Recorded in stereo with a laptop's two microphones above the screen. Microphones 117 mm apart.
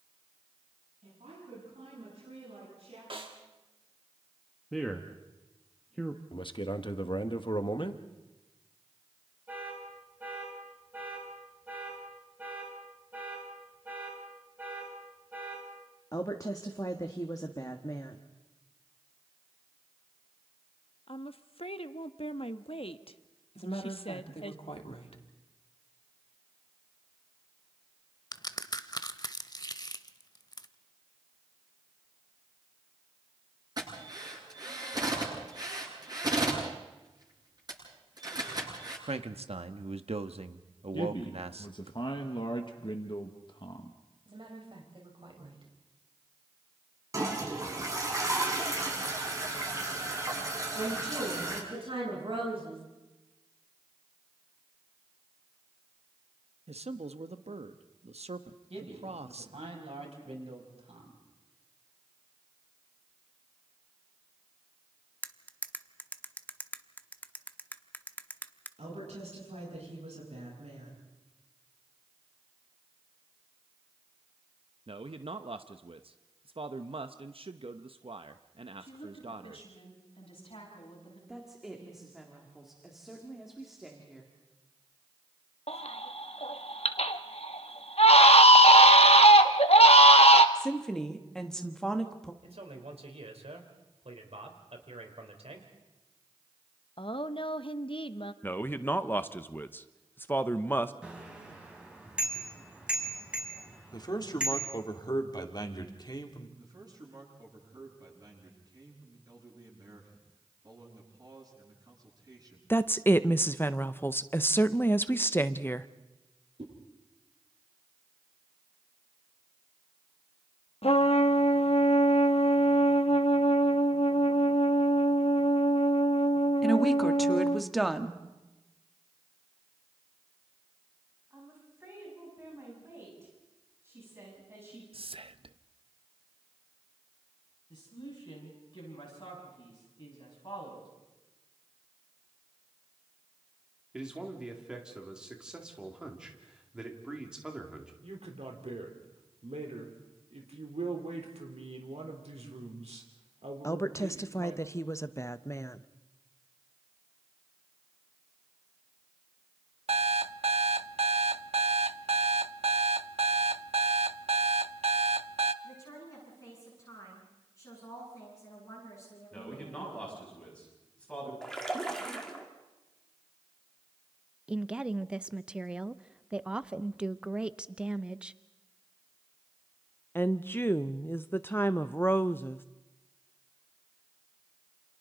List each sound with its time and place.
1.0 s a woman speaking: 85° right, 9.5 m; by 3.0 s 70° right (ahead or behind), 10 m
3.1 s a snare drum: 55° right (ahead or behind), 1.9 m
4.7 s a man speaking: 5° left (ahead or behind), 1.4 m
6.3 s a man speaking: 50° left (ahead or behind), 1.4 m
9.5 s an alarm: 15° right (ahead or behind), 6 m
16.1 s a woman speaking: 35° left (ahead or behind), 1.4 m
21.1 s a woman speaking: 60° left (ahead or behind), 1.0 m
23.6 s a woman speaking: 65° left (ahead or behind), 2.5 m
28.3 s a crack: 35° left (ahead or behind), 0.7 m
33.8 s a drill: 40° right (ahead or behind), 9.5 m
39.1 s a man speaking: 65° right (ahead or behind), 1.2 m
40.9 s a man speaking: 45° left (ahead or behind), 1.3 m
44.2 s a woman speaking: 50° right (ahead or behind), 4.5 m
47.1 s a toilet flushing: 30° right (ahead or behind), 5.5 m
50.8 s a woman speaking: 55° right (ahead or behind), 9 m
56.7 s a man speaking: 75° right (ahead or behind), 0.9 m
58.7 s a man speaking: 70° right (ahead or behind), 6.5 m
65.2 s cutlery clinking: 15° left (ahead or behind), 0.9 m
68.8 s a woman speaking: 80° right, 9.5 m
74.9 s a man speaking: 55° right (ahead or behind), 0.7 m
78.8 s a woman speaking: 55° left (ahead or behind), 9 m
81.3 s a woman speaking: 5° right (ahead or behind), 2 m
85.7 s a baby crying: 65° left (ahead or behind), 1.0 m
90.5 s a woman speaking: 5° left (ahead or behind), 1.3 m
92.4 s a man speaking: 70° right (ahead or behind), 3.5 m
97.0 s a woman speaking: 55° left (ahead or behind), 0.8 m
98.4 s a man speaking: 20° left (ahead or behind), 0.7 m
101.0 s a bicycle bell: 10° right (ahead or behind), 5 m
103.9 s a man speaking: 40° left (ahead or behind), 2.5 m
106.6 s a man speaking: 35° right (ahead or behind), 9.5 m
112.7 s a woman speaking: 20° left (ahead or behind), 0.6 m
116.6 s a whoosh: 70° right (ahead or behind), 9 m
120.8 s a trumpet: 65° left (ahead or behind), 0.5 m
126.6 s a woman speaking: centre (ahead or behind), 1.6 m
131.3 s a woman speaking: 25° right (ahead or behind), 7.5 m
134.9 s whispering: 55° right (ahead or behind), 0.6 m
137.7 s a man speaking: 45° left (ahead or behind), 6.5 m
143.9 s a man speaking: 10° right (ahead or behind), 2 m
148.0 s a man speaking: 75° right (ahead or behind), 3.5 m
153.6 s a woman speaking: 25° left (ahead or behind), 0.6 m
159.9 s an alarm clock: 70° right (ahead or behind), 0.6 m
165.6 s a woman speaking: 30° left (ahead or behind), 8.5 m
169.3 s a man speaking: 10° left (ahead or behind), 7 m
171.4 s a splash: 5° left (ahead or behind), 2 m
174.5 s a woman speaking: 10° right (ahead or behind), 0.6 m
180.2 s a woman speaking: 20° left (ahead or behind), 0.5 m